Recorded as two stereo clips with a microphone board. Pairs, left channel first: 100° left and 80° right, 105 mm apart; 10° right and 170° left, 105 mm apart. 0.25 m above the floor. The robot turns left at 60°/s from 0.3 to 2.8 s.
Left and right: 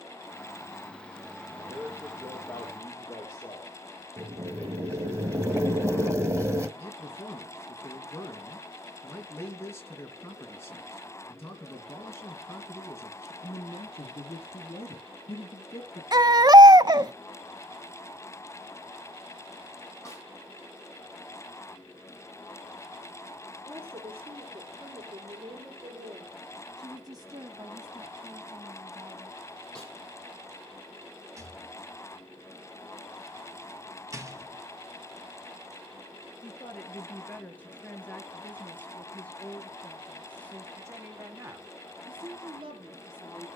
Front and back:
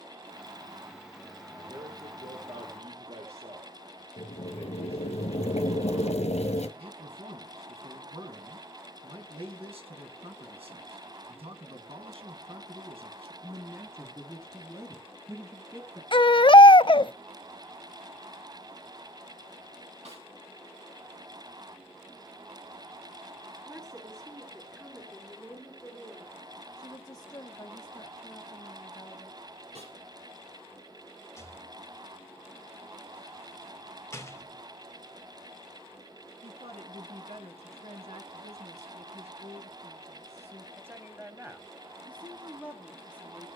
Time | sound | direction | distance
1.6 | a man speaking | 120° right | 5 m
4.2 | boiling | 15° right | 1.5 m
6.8 | a man speaking | 160° left | 2.5 m
13.4 | a man speaking | 105° left | 3 m
16.1 | a baby crying | 40° right | 0.5 m
20.1 | a snare drum | 160° left | 5.5 m
23.6 | a woman speaking | 110° right | 5 m
26.8 | a woman speaking | 50° right | 1.3 m
29.8 | a snare drum | straight behind | 7.5 m
31.4 | a rattle | 55° right | 1.0 m
36.4 | a woman speaking | 175° left | 3.5 m
40.8 | a man speaking | 130° right | 2 m
42.1 | a woman speaking | 115° right | 4.5 m